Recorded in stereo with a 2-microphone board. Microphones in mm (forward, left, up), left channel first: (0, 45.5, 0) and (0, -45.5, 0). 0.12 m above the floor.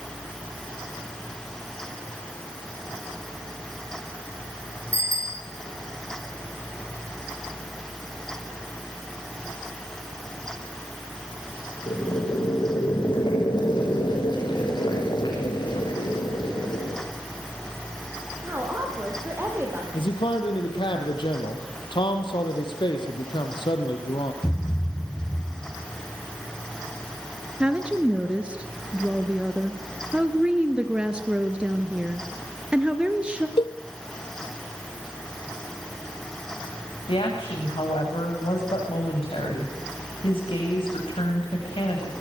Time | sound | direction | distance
4.9 | a bicycle bell | 30° right (ahead or behind) | 4.5 m
11.9 | boiling | 55° left (ahead or behind) | 5.5 m
18.4 | a woman speaking | 25° right (ahead or behind) | 5.5 m
19.9 | a man speaking | 60° left (ahead or behind) | 3.5 m
24.4 | a thud | 25° left (ahead or behind) | 6.5 m
27.6 | a woman speaking | 10° right (ahead or behind) | 2 m
33.6 | a cowbell | 65° left (ahead or behind) | 0.6 m
37.1 | a woman speaking | 70° left (ahead or behind) | 9.5 m